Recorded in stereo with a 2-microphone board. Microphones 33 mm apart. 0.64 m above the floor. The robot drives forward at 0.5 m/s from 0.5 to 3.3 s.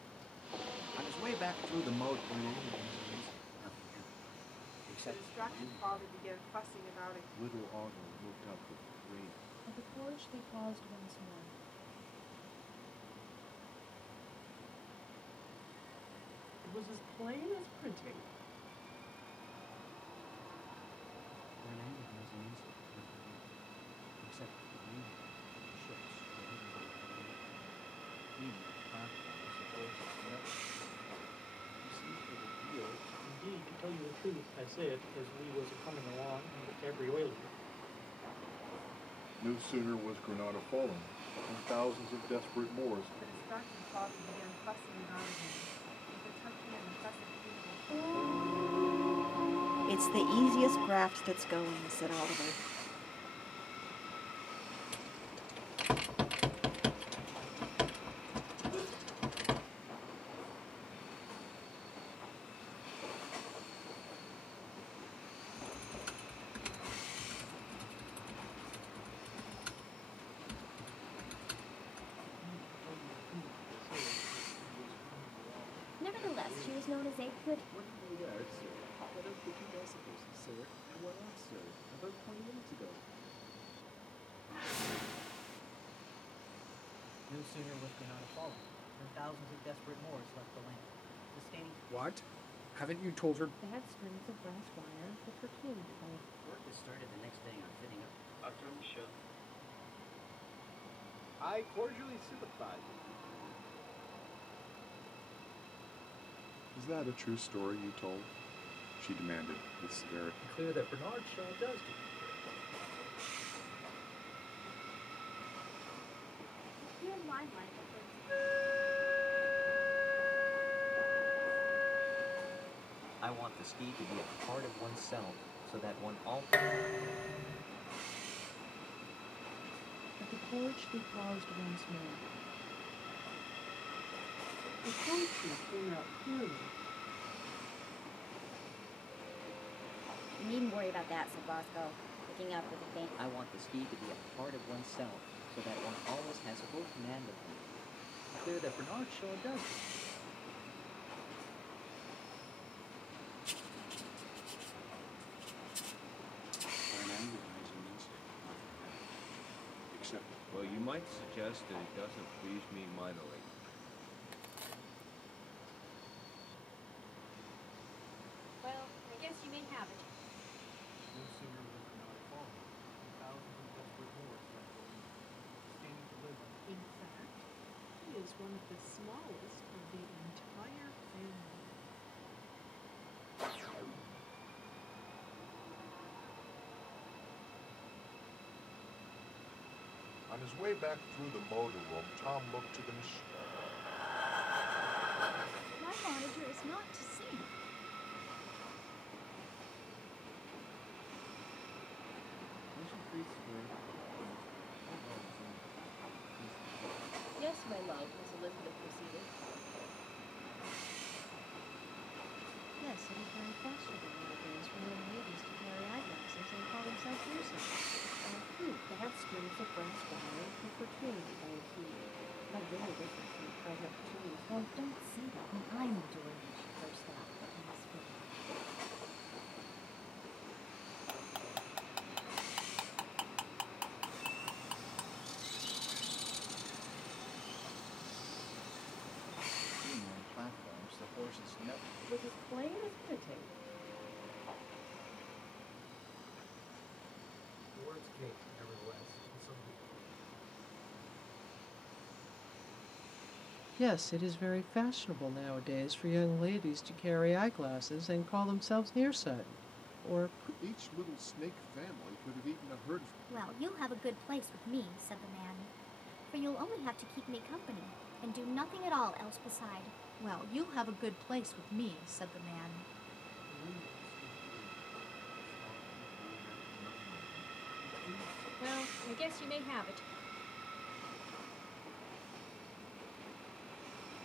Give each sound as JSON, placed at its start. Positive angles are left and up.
{"t": 0.9, "sound": "a man speaking", "side_deg": 15, "distance_m": 1.0}
{"t": 2.3, "sound": "a man speaking", "side_deg": 45, "distance_m": 1.3}
{"t": 5.1, "sound": "a woman speaking", "side_deg": 30, "distance_m": 1.0}
{"t": 7.3, "sound": "a man speaking", "side_deg": 15, "distance_m": 0.5}
{"t": 9.7, "sound": "a woman speaking", "side_deg": -20, "distance_m": 2.5}
{"t": 16.6, "sound": "a woman speaking", "side_deg": -70, "distance_m": 1.4}
{"t": 21.6, "sound": "a man speaking", "side_deg": -5, "distance_m": 0.9}
{"t": 28.4, "sound": "a man speaking", "side_deg": -40, "distance_m": 1.3}
{"t": 33.2, "sound": "a man speaking", "side_deg": -45, "distance_m": 1.9}
{"t": 39.4, "sound": "a man speaking", "side_deg": -35, "distance_m": 0.8}
{"t": 43.2, "sound": "a woman speaking", "side_deg": -50, "distance_m": 2.0}
{"t": 47.9, "sound": "singing", "side_deg": -50, "distance_m": 1.4}
{"t": 49.9, "sound": "a woman speaking", "side_deg": 25, "distance_m": 0.5}
{"t": 54.9, "sound": "a rattle", "side_deg": -25, "distance_m": 1.8}
{"t": 58.7, "sound": "a sneeze", "side_deg": 25, "distance_m": 1.6}
{"t": 65.6, "sound": "typing on a keyboard", "side_deg": -35, "distance_m": 1.7}
{"t": 72.2, "sound": "a man speaking", "side_deg": -45, "distance_m": 2.0}
{"t": 76.0, "sound": "a woman speaking", "side_deg": 25, "distance_m": 1.0}
{"t": 77.7, "sound": "a man speaking", "side_deg": 15, "distance_m": 0.9}
{"t": 84.5, "sound": "a whoosh", "side_deg": 10, "distance_m": 0.9}
{"t": 87.3, "sound": "a man speaking", "side_deg": 15, "distance_m": 1.2}
{"t": 91.9, "sound": "a man speaking", "side_deg": 10, "distance_m": 0.5}
{"t": 93.6, "sound": "a woman speaking", "side_deg": -10, "distance_m": 0.7}
{"t": 96.5, "sound": "a man speaking", "side_deg": 55, "distance_m": 1.6}
{"t": 98.4, "sound": "a man speaking", "side_deg": 5, "distance_m": 0.8}
{"t": 101.4, "sound": "a man speaking", "side_deg": -20, "distance_m": 0.9}
{"t": 106.8, "sound": "a man speaking", "side_deg": 25, "distance_m": 0.5}
{"t": 110.4, "sound": "a man speaking", "side_deg": 45, "distance_m": 1.5}
{"t": 116.8, "sound": "a woman speaking", "side_deg": 35, "distance_m": 1.5}
{"t": 118.3, "sound": "a flute", "side_deg": -15, "distance_m": 1.9}
{"t": 123.2, "sound": "a man speaking", "side_deg": -40, "distance_m": 1.3}
{"t": 126.5, "sound": "dishes clattering", "side_deg": 60, "distance_m": 0.8}
{"t": 130.2, "sound": "a woman speaking", "side_deg": -15, "distance_m": 0.7}
{"t": 134.8, "sound": "a woman speaking", "side_deg": 35, "distance_m": 0.9}
{"t": 140.4, "sound": "a woman speaking", "side_deg": 15, "distance_m": 0.7}
{"t": 143.2, "sound": "a man speaking", "side_deg": 30, "distance_m": 0.6}
{"t": 148.3, "sound": "a man speaking", "side_deg": 25, "distance_m": 0.7}
{"t": 153.4, "sound": "writing", "side_deg": -20, "distance_m": 1.8}
{"t": 156.9, "sound": "a man speaking", "side_deg": 15, "distance_m": 1.4}
{"t": 160.5, "sound": "a man speaking", "side_deg": -10, "distance_m": 0.5}
{"t": 164.3, "sound": "a crack", "side_deg": -65, "distance_m": 0.7}
{"t": 168.6, "sound": "a woman speaking", "side_deg": -50, "distance_m": 1.7}
{"t": 171.1, "sound": "a man speaking", "side_deg": -40, "distance_m": 2.5}
{"t": 176.7, "sound": "a woman speaking", "side_deg": -50, "distance_m": 1.0}
{"t": 183.4, "sound": "a whoosh", "side_deg": -10, "distance_m": 0.5}
{"t": 190.3, "sound": "a man speaking", "side_deg": -25, "distance_m": 2.0}
{"t": 193.3, "sound": "breathing", "side_deg": -40, "distance_m": 2.0}
{"t": 195.8, "sound": "a woman speaking", "side_deg": -15, "distance_m": 0.5}
{"t": 202.7, "sound": "a man speaking", "side_deg": -10, "distance_m": 0.9}
{"t": 207.4, "sound": "a woman speaking", "side_deg": -40, "distance_m": 1.7}
{"t": 212.8, "sound": "a woman speaking", "side_deg": -20, "distance_m": 0.7}
{"t": 218.9, "sound": "a woman speaking", "side_deg": 5, "distance_m": 0.9}
{"t": 224.5, "sound": "a woman speaking", "side_deg": -40, "distance_m": 0.8}
{"t": 231.1, "sound": "cutlery clinking", "side_deg": -35, "distance_m": 0.9}
{"t": 234.1, "sound": "a bird", "side_deg": 10, "distance_m": 1.3}
{"t": 239.8, "sound": "a man speaking", "side_deg": -5, "distance_m": 0.9}
{"t": 242.0, "sound": "a woman speaking", "side_deg": 55, "distance_m": 0.9}
{"t": 247.8, "sound": "a man speaking", "side_deg": -60, "distance_m": 2.0}
{"t": 253.8, "sound": "a woman speaking", "side_deg": 0, "distance_m": 0.5}
{"t": 260.6, "sound": "a man speaking", "side_deg": 15, "distance_m": 0.5}
{"t": 263.3, "sound": "a woman speaking", "side_deg": -50, "distance_m": 0.7}
{"t": 270.2, "sound": "a woman speaking", "side_deg": -20, "distance_m": 0.8}
{"t": 273.5, "sound": "a man speaking", "side_deg": -65, "distance_m": 1.6}
{"t": 278.6, "sound": "a woman speaking", "side_deg": 5, "distance_m": 0.9}